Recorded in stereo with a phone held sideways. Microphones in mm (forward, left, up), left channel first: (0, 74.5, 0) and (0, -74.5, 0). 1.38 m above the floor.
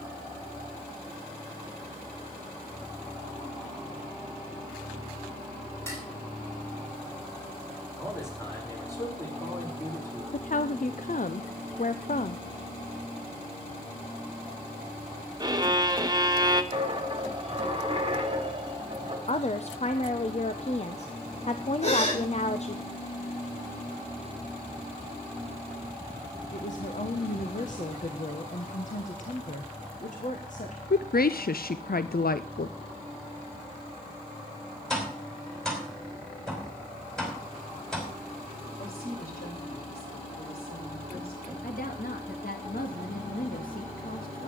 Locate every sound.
5.9 s dishes clattering: 15° left (ahead or behind), 6.5 m
8.0 s a man speaking: 20° left (ahead or behind), 6 m
10.3 s a woman speaking: 60° left (ahead or behind), 0.5 m
15.4 s a violin: 25° right (ahead or behind), 0.9 m
16.7 s a dropped coin: 35° right (ahead or behind), 2.5 m
19.3 s a woman speaking: 45° left (ahead or behind), 0.8 m
21.8 s a gasp: 50° left (ahead or behind), 7.5 m
26.5 s a woman speaking: 55° left (ahead or behind), 1.3 m
30.9 s a woman speaking: 85° left, 0.5 m
34.9 s tapping: 5° left (ahead or behind), 5 m
38.8 s a woman speaking: 75° left (ahead or behind), 8 m
41.6 s a woman speaking: 70° left (ahead or behind), 1.7 m